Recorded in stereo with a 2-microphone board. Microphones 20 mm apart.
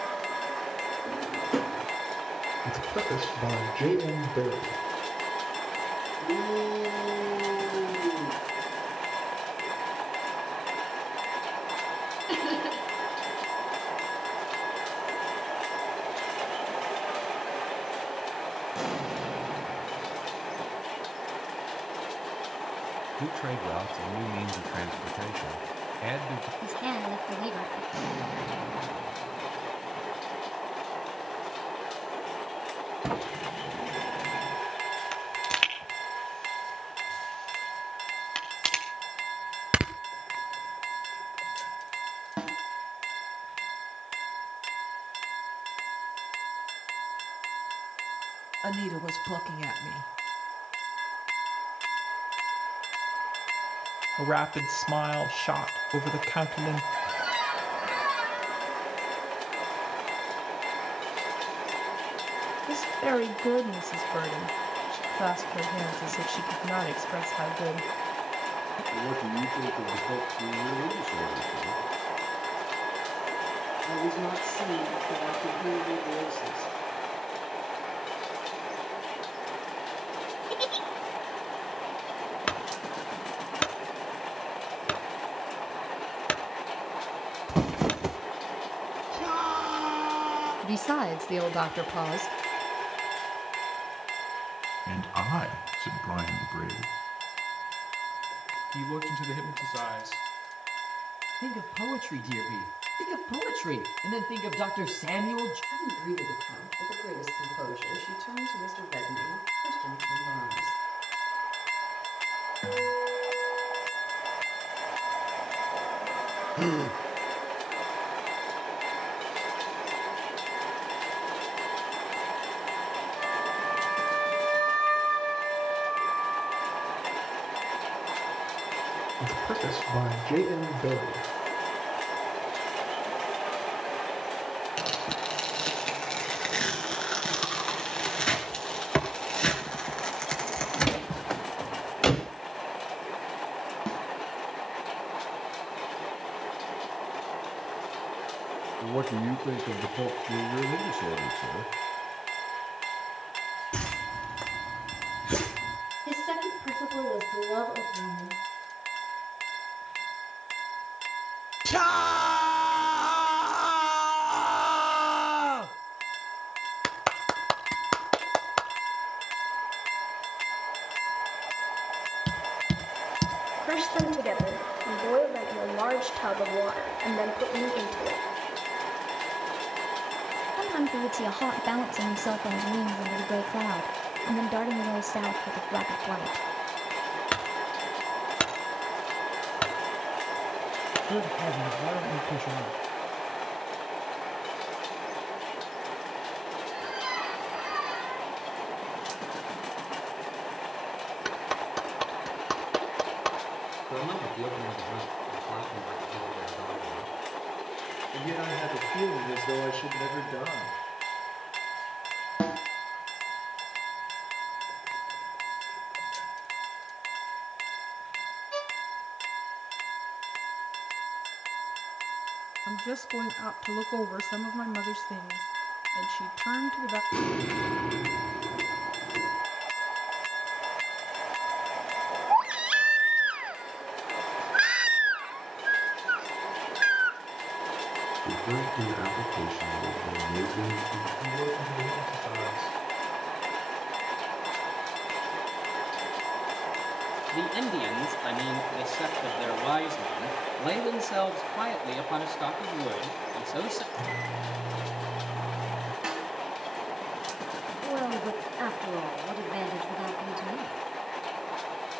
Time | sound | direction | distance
1.1 | a drawer | 5° right (ahead or behind) | 1.4 m
2.6 | a man speaking | 30° right (ahead or behind) | 6.5 m
6.2 | a shout | centre (ahead or behind) | 6 m
12.3 | laughter | 5° left (ahead or behind) | 4 m
18.8 | an explosion | 20° right (ahead or behind) | 1.4 m
23.2 | a man speaking | 35° right (ahead or behind) | 1.3 m
26.6 | a woman speaking | 65° right (ahead or behind) | 3.5 m
27.9 | an explosion | 5° left (ahead or behind) | 1.6 m
33.0 | a sliding door | 25° right (ahead or behind) | 1.8 m
35.1 | a pop | 40° left (ahead or behind) | 2.5 m
39.7 | snoring | 70° right (ahead or behind) | 0.8 m
42.4 | a snare drum | 55° right (ahead or behind) | 1.4 m
48.6 | a woman speaking | 40° left (ahead or behind) | 1.4 m
54.2 | a woman speaking | 20° left (ahead or behind) | 1.4 m
56.9 | a squeak | 70° right (ahead or behind) | 3 m
62.7 | a woman speaking | 25° left (ahead or behind) | 1.2 m
68.9 | a man speaking | 5° right (ahead or behind) | 3 m
73.8 | a woman speaking | 55° left (ahead or behind) | 4.5 m
80.5 | a giggle | 45° left (ahead or behind) | 0.7 m
82.5 | a clunk | 80° left | 0.7 m
87.5 | crumpling | 15° right (ahead or behind) | 0.6 m
89.1 | a scream | 70° right (ahead or behind) | 5.5 m
90.6 | a woman speaking | 25° left (ahead or behind) | 0.9 m
94.9 | a man speaking | 35° left (ahead or behind) | 2.0 m
98.7 | a man speaking | 5° left (ahead or behind) | 2.5 m
101.4 | a man speaking | 60° right (ahead or behind) | 2.5 m
105.7 | a woman speaking | 5° right (ahead or behind) | 10 m
112.6 | a guitar | 60° left (ahead or behind) | 1.7 m
116.5 | a gasp | 25° right (ahead or behind) | 1.5 m
123.2 | a flute | 50° left (ahead or behind) | 5 m
129.2 | a man speaking | 35° right (ahead or behind) | 4.5 m
134.8 | tearing paper | 45° left (ahead or behind) | 2.5 m
140.7 | a door slam | 25° left (ahead or behind) | 0.9 m
143.9 | a snare drum | 40° left (ahead or behind) | 1.2 m
148.8 | a man speaking | 45° right (ahead or behind) | 1.9 m
153.7 | a whoosh | 70° left (ahead or behind) | 3 m
156.1 | a woman speaking | 25° right (ahead or behind) | 9 m
161.7 | a scream | 25° left (ahead or behind) | 1.2 m
166.8 | a clap | 30° left (ahead or behind) | 0.8 m
172.3 | tapping | 40° left (ahead or behind) | 1.6 m
173.6 | a woman speaking | 35° right (ahead or behind) | 4.5 m
180.6 | a woman speaking | 5° right (ahead or behind) | 1.1 m
187.3 | a clunk | 75° left (ahead or behind) | 1.3 m
191.1 | a woman speaking | 35° left (ahead or behind) | 1.2 m
196.7 | a squeak | 60° right (ahead or behind) | 7 m
201.2 | a clap | centre (ahead or behind) | 2.5 m
203.9 | a man speaking | 80° left | 7 m
208.1 | a man speaking | 70° left (ahead or behind) | 4.5 m
212.4 | a snare drum | 90° left | 2.0 m
218.5 | a violin | 55° left (ahead or behind) | 1.4 m
222.7 | a woman speaking | 25° left (ahead or behind) | 1.1 m
227.1 | an explosion | 75° left (ahead or behind) | 5 m
232.3 | a baby crying | 65° right (ahead or behind) | 0.5 m
238.2 | a man speaking | 30° right (ahead or behind) | 4 m
241.2 | a man speaking | 45° right (ahead or behind) | 5.5 m
247.3 | a man speaking | 15° left (ahead or behind) | 2.5 m
253.9 | a microwave | 5° right (ahead or behind) | 1.1 m
256.0 | a snare drum | 35° right (ahead or behind) | 4 m
257.8 | a woman speaking | 65° right (ahead or behind) | 4 m